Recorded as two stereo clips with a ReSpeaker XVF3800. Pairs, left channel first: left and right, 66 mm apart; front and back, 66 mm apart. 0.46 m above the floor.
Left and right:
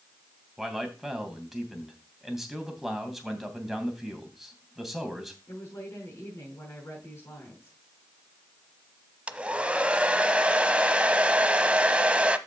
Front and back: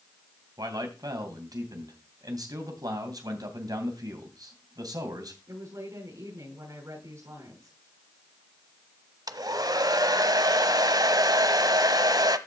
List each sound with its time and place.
0.6 s a man speaking: 175° right, 3 m
5.5 s a woman speaking: 140° left, 5.5 m
9.3 s a hair dryer: 160° right, 0.8 m